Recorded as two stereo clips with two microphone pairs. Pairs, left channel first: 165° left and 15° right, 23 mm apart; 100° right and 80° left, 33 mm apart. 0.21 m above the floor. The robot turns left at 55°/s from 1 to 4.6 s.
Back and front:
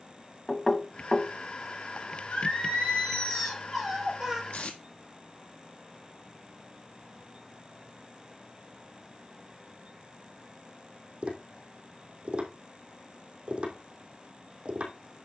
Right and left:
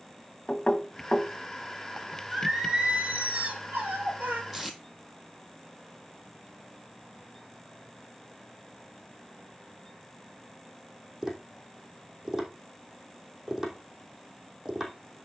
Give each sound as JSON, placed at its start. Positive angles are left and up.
{"t": 0.5, "sound": "knocking", "azimuth_deg": -90, "distance_m": 0.7}
{"t": 2.3, "sound": "singing", "azimuth_deg": 165, "distance_m": 3.0}
{"t": 4.5, "sound": "tape being pulled", "azimuth_deg": 170, "distance_m": 1.3}
{"t": 11.2, "sound": "tapping", "azimuth_deg": 10, "distance_m": 3.0}